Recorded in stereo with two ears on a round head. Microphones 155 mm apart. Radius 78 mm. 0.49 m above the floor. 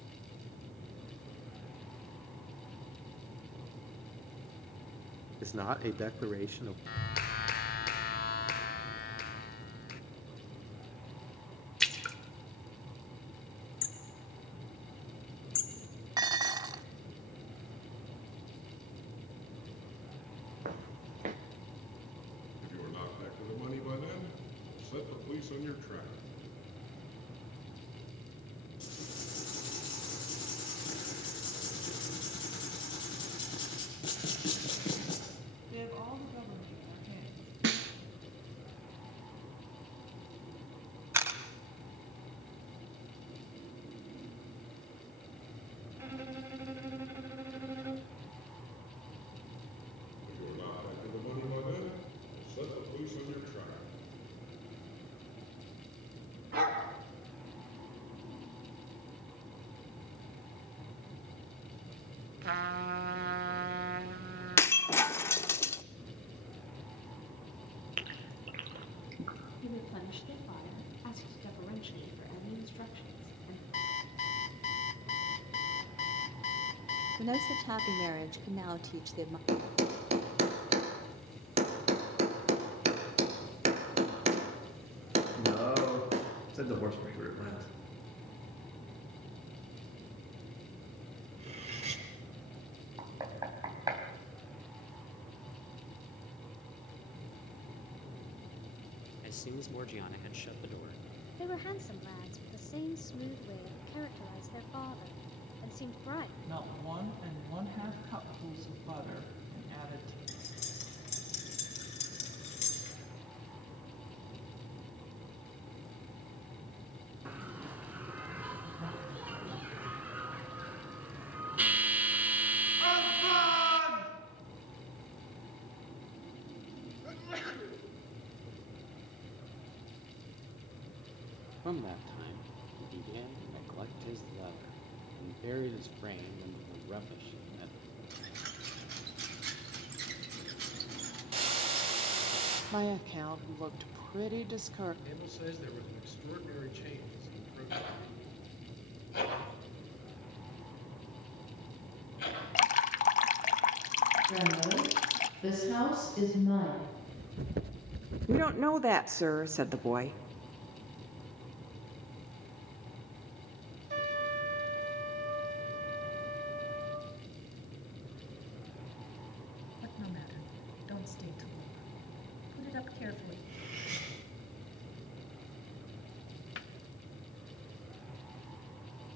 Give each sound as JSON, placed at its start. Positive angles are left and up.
{"t": 5.4, "sound": "a man speaking", "side_deg": -15, "distance_m": 0.7}
{"t": 6.9, "sound": "a clap", "side_deg": 60, "distance_m": 1.4}
{"t": 11.8, "sound": "a splash", "side_deg": 5, "distance_m": 1.1}
{"t": 13.8, "sound": "hammering", "side_deg": 75, "distance_m": 3.0}
{"t": 16.2, "sound": "dishes clattering", "side_deg": -25, "distance_m": 0.6}
{"t": 20.6, "sound": "footsteps", "side_deg": -50, "distance_m": 1.6}
{"t": 22.6, "sound": "a man speaking", "side_deg": 35, "distance_m": 5.0}
{"t": 28.8, "sound": "writing", "side_deg": 30, "distance_m": 9.5}
{"t": 35.7, "sound": "a woman speaking", "side_deg": -30, "distance_m": 3.5}
{"t": 37.6, "sound": "a snare drum", "side_deg": -75, "distance_m": 1.4}
{"t": 41.1, "sound": "a camera shutter", "side_deg": -15, "distance_m": 2.0}
{"t": 46.0, "sound": "a violin", "side_deg": -15, "distance_m": 1.8}
{"t": 50.3, "sound": "a man speaking", "side_deg": 45, "distance_m": 10.0}
{"t": 56.5, "sound": "a dog barking", "side_deg": -65, "distance_m": 5.5}
{"t": 62.4, "sound": "a trumpet", "side_deg": -65, "distance_m": 0.7}
{"t": 64.6, "sound": "breaking glass", "side_deg": 15, "distance_m": 0.6}
{"t": 68.0, "sound": "a gasp", "side_deg": -55, "distance_m": 2.5}
{"t": 69.6, "sound": "a woman speaking", "side_deg": 30, "distance_m": 4.5}
{"t": 73.7, "sound": "an alarm clock", "side_deg": 45, "distance_m": 0.8}
{"t": 77.2, "sound": "a woman speaking", "side_deg": -20, "distance_m": 1.0}
{"t": 79.5, "sound": "a thud", "side_deg": -40, "distance_m": 2.5}
{"t": 85.4, "sound": "a man speaking", "side_deg": 0, "distance_m": 7.5}
{"t": 91.4, "sound": "cutlery clinking", "side_deg": -40, "distance_m": 3.5}
{"t": 93.0, "sound": "knocking", "side_deg": -25, "distance_m": 3.0}
{"t": 99.2, "sound": "a man speaking", "side_deg": 50, "distance_m": 1.5}
{"t": 101.4, "sound": "a woman speaking", "side_deg": 25, "distance_m": 0.9}
{"t": 106.5, "sound": "a woman speaking", "side_deg": -25, "distance_m": 4.0}
{"t": 110.3, "sound": "cutlery clinking", "side_deg": 40, "distance_m": 4.5}
{"t": 117.2, "sound": "a bell", "side_deg": -10, "distance_m": 0.8}
{"t": 122.8, "sound": "a shout", "side_deg": -80, "distance_m": 5.0}
{"t": 127.0, "sound": "a sneeze", "side_deg": 0, "distance_m": 3.0}
{"t": 131.6, "sound": "a man speaking", "side_deg": -30, "distance_m": 0.9}
{"t": 138.1, "sound": "a squeak", "side_deg": -70, "distance_m": 3.0}
{"t": 141.3, "sound": "frying", "side_deg": -35, "distance_m": 3.0}
{"t": 142.7, "sound": "a woman speaking", "side_deg": -25, "distance_m": 0.8}
{"t": 145.0, "sound": "a man speaking", "side_deg": 70, "distance_m": 3.5}
{"t": 147.7, "sound": "a zipper", "side_deg": 55, "distance_m": 7.5}
{"t": 152.6, "sound": "dripping", "side_deg": 50, "distance_m": 0.8}
{"t": 154.3, "sound": "a woman speaking", "side_deg": 5, "distance_m": 10.0}
{"t": 156.8, "sound": "breathing", "side_deg": -65, "distance_m": 1.0}
{"t": 158.3, "sound": "a woman speaking", "side_deg": -15, "distance_m": 0.9}
{"t": 163.9, "sound": "a trumpet", "side_deg": -45, "distance_m": 2.0}
{"t": 169.8, "sound": "a woman speaking", "side_deg": 70, "distance_m": 3.0}
{"t": 173.4, "sound": "cutlery clinking", "side_deg": -45, "distance_m": 8.5}
{"t": 176.6, "sound": "a cupboard door", "side_deg": 80, "distance_m": 1.3}